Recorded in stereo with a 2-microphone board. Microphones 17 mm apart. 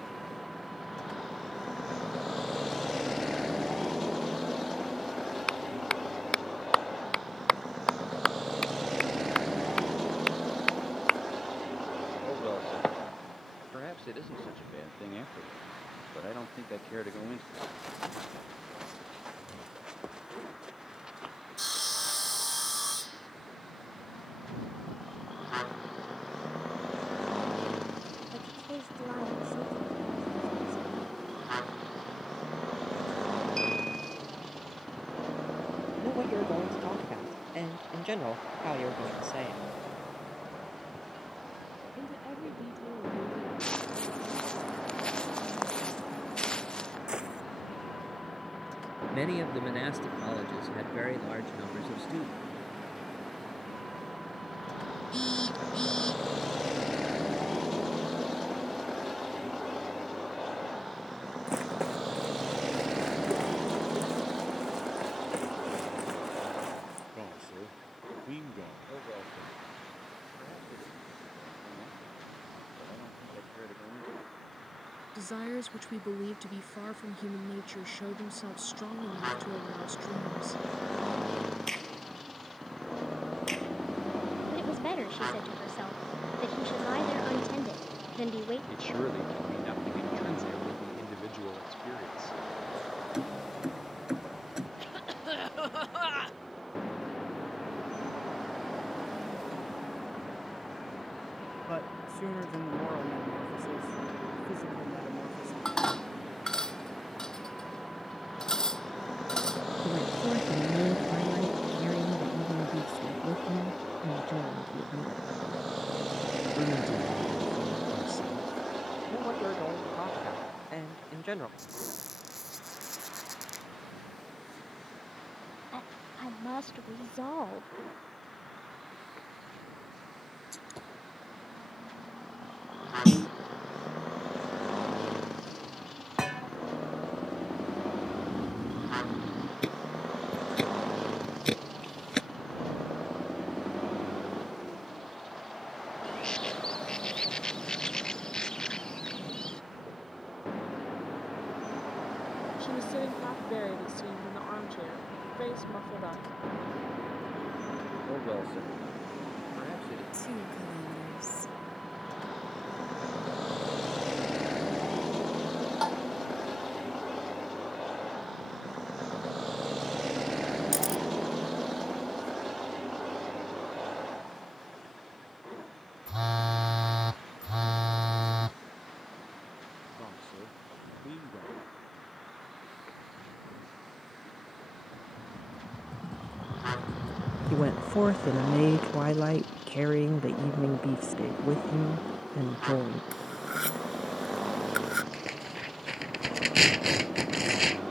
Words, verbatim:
Perhaps it isn't such a bad thing after all, but I don't think I care to go into it. Know what you're going to talk about, and in general, how you're going to say it. Into every detail of your Many of the monastic colleges had very large numbers of students. Gone, sir. Queen gone. Oh, well, sir. Perhaps it's but I don't think I'd care to go into it. Desires which we believe to be far from human nature show themselves strong enough to arouse dreams. But it was better, she said to herself, that he should lie there untended than be waked. It surely can be nothing intrinsic with the individual experience. But sooner than the moral metamorphosis, physical metamorphosis. He went forth in the May twilight, carrying the evening beefsteak with him, and joined the underworld. Know what you're going to talk about, and in general. I, I must resolve. She was sitting half buried, it seemed, in the armchair, face muffled up. Oh, well, sir. Perhaps it is. Two kilometers. Gone, sir. Queen gone. He went forth in a May twilight, carrying the evening beefsteak with him, and joined.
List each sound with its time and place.
5.5 s a clap: 45° left (ahead or behind)
12.2 s a man speaking: 45° left (ahead or behind)
17.5 s running footsteps: 10° right (ahead or behind); by 22.6 s 60° right (ahead or behind)
21.6 s sawing: centre (ahead or behind)
28.3 s a woman speaking: 55° right (ahead or behind)
33.6 s a clink: 40° left (ahead or behind)
36.0 s a man speaking: 55° right (ahead or behind)
42.0 s a woman speaking: 5° right (ahead or behind)
43.6 s footsteps: 80° left; by 47.0 s 65° left (ahead or behind)
47.1 s a gunshot: 70° right (ahead or behind)
49.1 s a man speaking: centre (ahead or behind)
55.1 s a phone buzzing: 45° left (ahead or behind)
61.5 s a rattle: 30° right (ahead or behind)
67.1 s a man speaking: 55° right (ahead or behind)
68.9 s a man speaking: 80° left
75.2 s a woman speaking: 10° left (ahead or behind)
81.7 s a crack: 30° left (ahead or behind)
84.5 s a woman speaking: 45° left (ahead or behind)
88.7 s a man speaking: 30° left (ahead or behind)
93.1 s keys jangling: 30° right (ahead or behind)
94.8 s a cough: 5° right (ahead or behind)
101.7 s a man speaking: 20° left (ahead or behind)
105.7 s dishes clattering: 35° left (ahead or behind)
109.8 s a woman speaking: 15° left (ahead or behind)
116.5 s a man speaking: 15° left (ahead or behind)
119.1 s a man speaking: 50° left (ahead or behind)
121.6 s a squeak: 25° right (ahead or behind)
125.7 s a woman speaking: 65° left (ahead or behind)
130.5 s a gunshot: 20° right (ahead or behind)
133.1 s a snare drum: 35° left (ahead or behind)
136.2 s a thud: 35° right (ahead or behind)
138.0 s snoring: 30° left (ahead or behind)
139.6 s ticking: 35° left (ahead or behind)
146.0 s a bird: 45° left (ahead or behind)
152.6 s a woman speaking: 70° left (ahead or behind)
158.1 s a man speaking: 35° right (ahead or behind)
160.1 s a woman speaking: 50° left (ahead or behind)
165.8 s tapping: 40° right (ahead or behind)
170.7 s a camera shutter: 20° right (ahead or behind)
176.1 s a phone buzzing: 35° right (ahead or behind)
180.0 s a man speaking: 65° left (ahead or behind)
185.2 s a rattle: 5° left (ahead or behind)
187.5 s a woman speaking: 35° left (ahead or behind)
193.1 s cutlery clinking: 20° right (ahead or behind)
195.1 s tearing paper: 25° right (ahead or behind)